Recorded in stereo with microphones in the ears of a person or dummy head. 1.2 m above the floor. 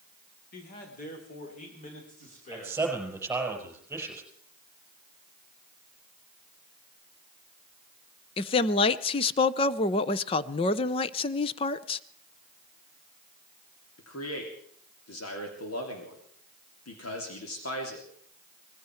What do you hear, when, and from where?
0.5 s a man speaking: 45° left (ahead or behind), 2.5 m; by 2.8 s 30° left (ahead or behind), 5.5 m
2.5 s a man speaking: 5° right (ahead or behind), 5.5 m
8.4 s a woman speaking: 35° left (ahead or behind), 0.6 m
14.0 s a man speaking: 75° left (ahead or behind), 3 m